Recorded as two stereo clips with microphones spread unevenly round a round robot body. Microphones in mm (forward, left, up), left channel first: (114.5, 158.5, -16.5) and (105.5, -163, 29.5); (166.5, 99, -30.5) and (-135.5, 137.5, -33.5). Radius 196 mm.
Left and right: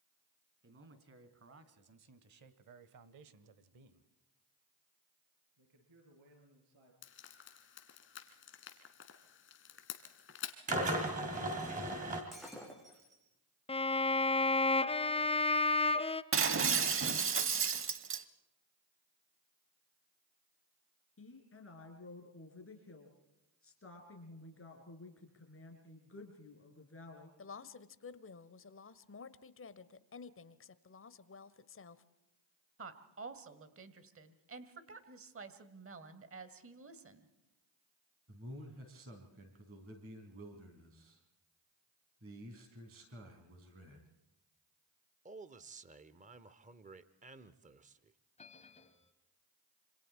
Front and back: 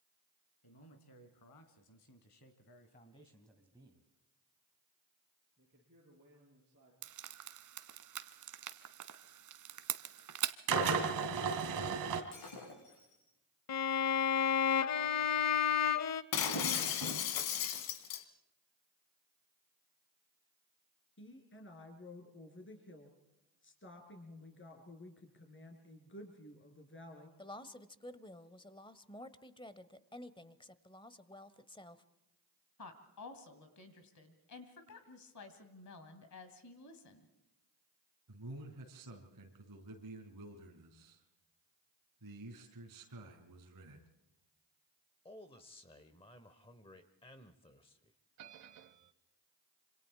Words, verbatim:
A momentary paroxysm seemed to shake the very foundations of his being. They could hear the wailing of sirens. He and I rode over the hill, stopping when we got where we could command a good view of the valley. The loss of its goodwill was a loss more to be dreaded than anything except the loss of wealth itself. Tot also looked interested, and forgot his slice of melon as he listened. The moon had sunk into the Libyan wilderness. The eastern sky was red. All the same, I'm hungry and thirsty.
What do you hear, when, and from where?
0.6 s a man speaking: 40° right, 3.5 m; by 4.1 s 125° right, 1.4 m
5.6 s a man speaking: 125° right, 6.5 m
7.0 s frying: 150° left, 1.2 m
10.7 s a drill: 165° right, 2.5 m
12.3 s breaking glass: straight ahead, 8 m
13.7 s a violin: 20° left, 0.8 m
16.3 s breaking glass: 40° right, 1.5 m
21.2 s a woman speaking: 40° left, 4.5 m
27.4 s a woman speaking: 65° left, 1.2 m
32.8 s a woman speaking: 45° right, 2.5 m
38.3 s a man speaking: 150° right, 4.5 m
45.2 s a man speaking: 45° right, 1.0 m
48.4 s a bell: 155° left, 1.0 m